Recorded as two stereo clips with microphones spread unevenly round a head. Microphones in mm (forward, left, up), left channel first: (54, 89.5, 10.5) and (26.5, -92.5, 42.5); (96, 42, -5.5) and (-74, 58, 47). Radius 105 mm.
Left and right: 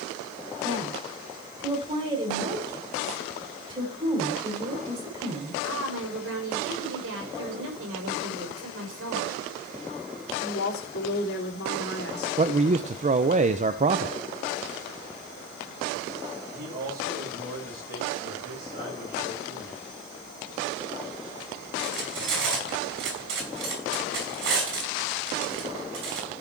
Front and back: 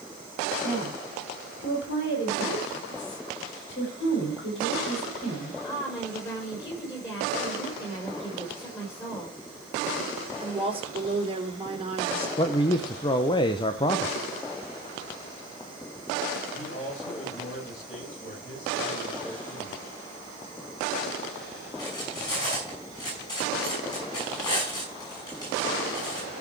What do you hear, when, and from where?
0.6 s a woman speaking: 35° right, 6.5 m
5.6 s a woman speaking: 80° right, 5 m
10.4 s a woman speaking: 115° left, 3 m
12.4 s a man speaking: 45° right, 0.8 m
16.5 s a man speaking: 60° right, 8 m
21.8 s cutlery clinking: 80° right, 5.5 m